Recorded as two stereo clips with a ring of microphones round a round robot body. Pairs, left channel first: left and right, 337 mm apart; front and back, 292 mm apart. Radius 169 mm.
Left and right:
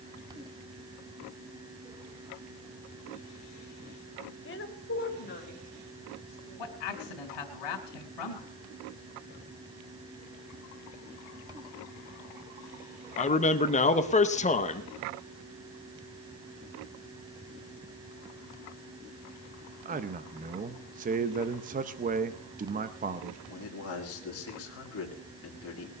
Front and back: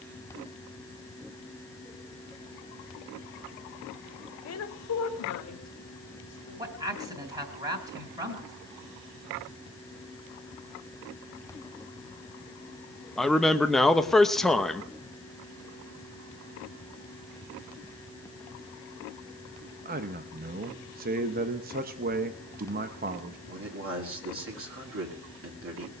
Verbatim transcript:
In a fortnight? What accident hath rapt him from us? I remember now the first time. I do not know, save that in such way did my father. When it was the six hundred and thirty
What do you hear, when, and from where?
4.5 s a woman speaking: 35° left, 1.7 m; by 6.6 s 15° left, 2.5 m
6.6 s a man speaking: 110° left, 2.5 m
13.2 s a man speaking: 90° left, 0.9 m
19.9 s a man speaking: 140° right, 0.6 m
23.5 s a man speaking: 140° left, 2 m